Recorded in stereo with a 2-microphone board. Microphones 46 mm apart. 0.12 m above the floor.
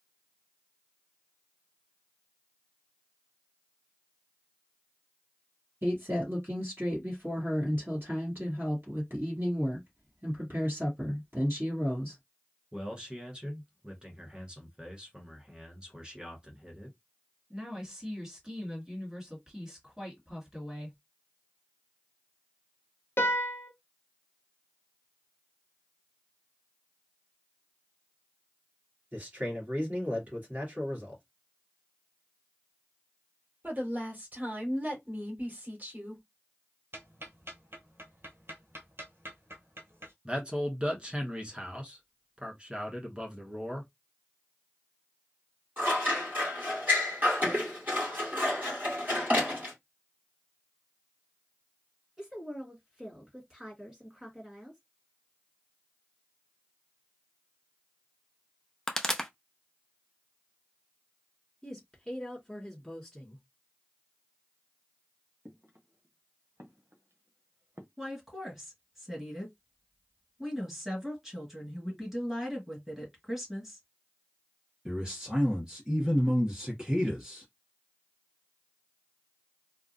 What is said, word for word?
Kate sat looking straight before her until time to help with the evening work and prepare supper. Then she arose. Well, she answered, lifting her handsome face from her hands where she often hid it. Now I see your scheme of universal peace quite puffed away. This train of reasoning led to its natural result. For the last time, let me beseech you. That's old Dutch Henry's house, Park shouted above the roar. Is the world filled with tigers and crocodiles? He is paid out for his boasting. Why, of course, said Edith. We know several children who would be delighted with it at Christmas. There is silence even among the cicadas.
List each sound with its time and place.
5.8 s a woman speaking: 55° right (ahead or behind), 3 m
12.7 s a man speaking: 20° right (ahead or behind), 1.2 m
17.5 s a woman speaking: 10° right (ahead or behind), 1.6 m
23.2 s a piano: 55° left (ahead or behind), 0.8 m
29.1 s a man speaking: 35° right (ahead or behind), 2 m
33.6 s a woman speaking: 45° right (ahead or behind), 2.5 m
36.9 s ticking: 60° right (ahead or behind), 0.9 m
40.2 s a man speaking: 25° right (ahead or behind), 1.1 m
45.8 s scissors: 45° right (ahead or behind), 2.5 m
52.2 s a woman speaking: 15° right (ahead or behind), 1.6 m
58.9 s a pop: 10° left (ahead or behind), 0.6 m
61.6 s a woman speaking: 5° left (ahead or behind), 1.2 m
65.5 s footsteps: 70° right (ahead or behind), 2 m; by 67.9 s 65° right (ahead or behind), 0.9 m
68.0 s a woman speaking: 10° right (ahead or behind), 1.9 m
74.8 s a man speaking: 15° right (ahead or behind), 2.5 m